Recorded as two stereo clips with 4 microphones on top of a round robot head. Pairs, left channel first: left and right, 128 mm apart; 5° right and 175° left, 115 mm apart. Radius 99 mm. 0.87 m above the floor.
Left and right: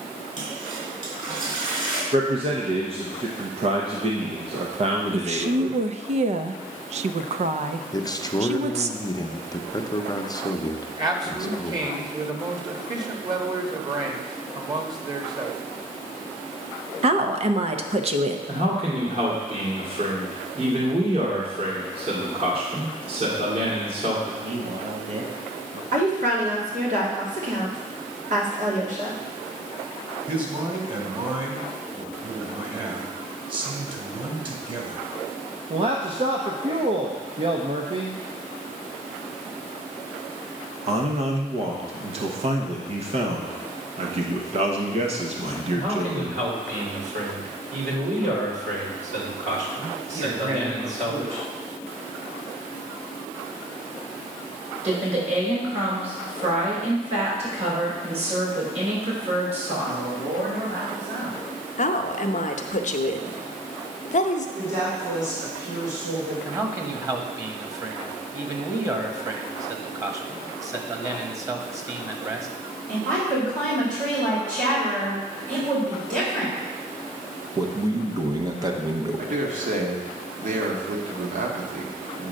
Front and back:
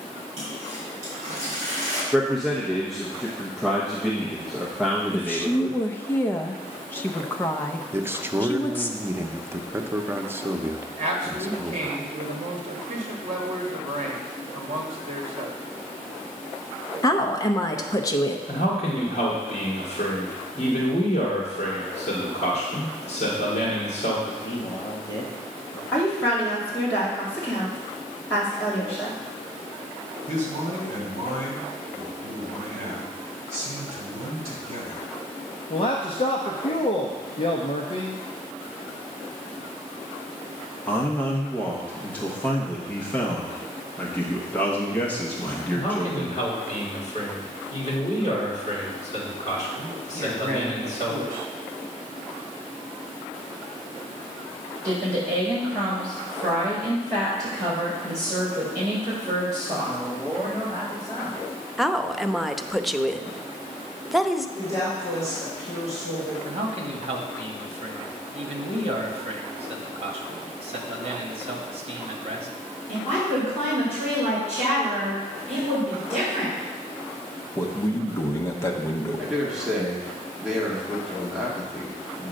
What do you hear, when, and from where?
0.4 s a toilet flushing: 140° right, 4 m
2.1 s a man speaking: 95° right, 1.0 m
5.1 s a woman speaking: 75° right, 0.6 m
7.9 s a man speaking: 120° left, 0.8 m
11.0 s a man speaking: 145° right, 1.7 m
17.0 s a woman speaking: 65° right, 0.6 m
18.5 s a man speaking: 40° right, 2.0 m
24.4 s a man speaking: 70° right, 1.4 m
25.9 s a woman speaking: 80° right, 2.5 m
30.3 s a man speaking: 140° right, 2.5 m
35.7 s a man speaking: 45° right, 0.7 m
40.9 s a man speaking: 80° right, 1.2 m
45.7 s a man speaking: 65° right, 3 m
50.1 s a man speaking: 130° right, 3.5 m
54.8 s a woman speaking: 120° right, 4.5 m
59.8 s a man speaking: 90° right, 3 m
61.8 s a woman speaking: 85° left, 0.8 m
64.6 s a woman speaking: 75° right, 3 m
66.5 s a man speaking: 155° right, 1.7 m
72.9 s a woman speaking: 100° right, 4 m
77.5 s a man speaking: 55° right, 1.0 m
79.2 s a man speaking: 100° right, 1.6 m